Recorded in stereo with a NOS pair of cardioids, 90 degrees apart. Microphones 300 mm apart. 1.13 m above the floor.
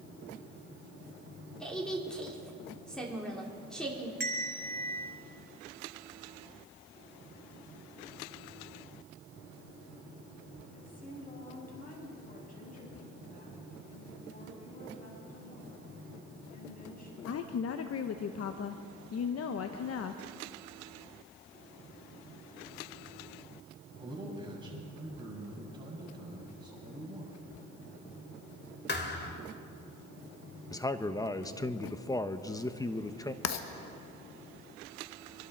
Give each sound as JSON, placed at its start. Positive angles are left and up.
{"t": 1.6, "sound": "a woman speaking", "azimuth_deg": 0, "distance_m": 3.5}
{"t": 4.2, "sound": "a bell", "azimuth_deg": -40, "distance_m": 5.5}
{"t": 10.7, "sound": "a woman speaking", "azimuth_deg": 30, "distance_m": 7.5}
{"t": 17.2, "sound": "a woman speaking", "azimuth_deg": 55, "distance_m": 0.9}
{"t": 24.0, "sound": "a man speaking", "azimuth_deg": -15, "distance_m": 6.5}
{"t": 28.9, "sound": "a thud", "azimuth_deg": 35, "distance_m": 1.9}
{"t": 30.7, "sound": "a man speaking", "azimuth_deg": 10, "distance_m": 1.0}
{"t": 33.4, "sound": "writing", "azimuth_deg": 60, "distance_m": 1.2}